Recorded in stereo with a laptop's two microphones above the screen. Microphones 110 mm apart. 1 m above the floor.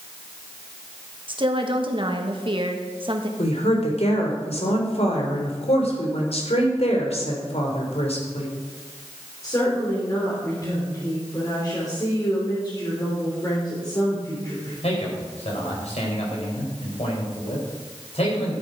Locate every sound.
1.3 s a woman speaking: 50° right (ahead or behind), 1.4 m
3.4 s a woman speaking: 70° left (ahead or behind), 3 m
9.4 s a woman speaking: 35° left (ahead or behind), 3 m
14.8 s a man speaking: 70° left (ahead or behind), 3.5 m